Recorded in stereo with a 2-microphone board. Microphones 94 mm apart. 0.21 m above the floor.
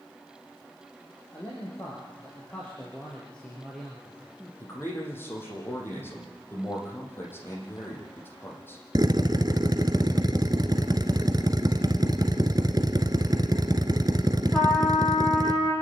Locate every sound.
1.3 s a man speaking: 20° left (ahead or behind), 6 m; by 4.5 s centre (ahead or behind), 3.5 m
4.6 s a man speaking: 25° left (ahead or behind), 7 m
8.9 s a drill: 45° right (ahead or behind), 1.5 m
14.5 s a trumpet: 10° left (ahead or behind), 6 m